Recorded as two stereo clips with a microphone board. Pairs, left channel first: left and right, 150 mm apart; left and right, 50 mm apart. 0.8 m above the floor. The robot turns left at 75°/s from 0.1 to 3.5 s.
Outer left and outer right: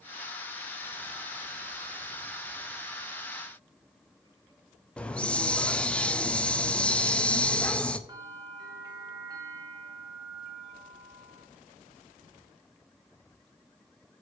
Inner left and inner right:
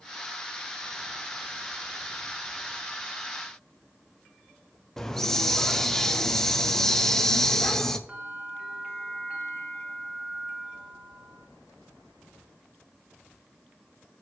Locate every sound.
5.0 s a hiss: 10° left (ahead or behind), 0.6 m
8.1 s a bell: 25° right (ahead or behind), 2.5 m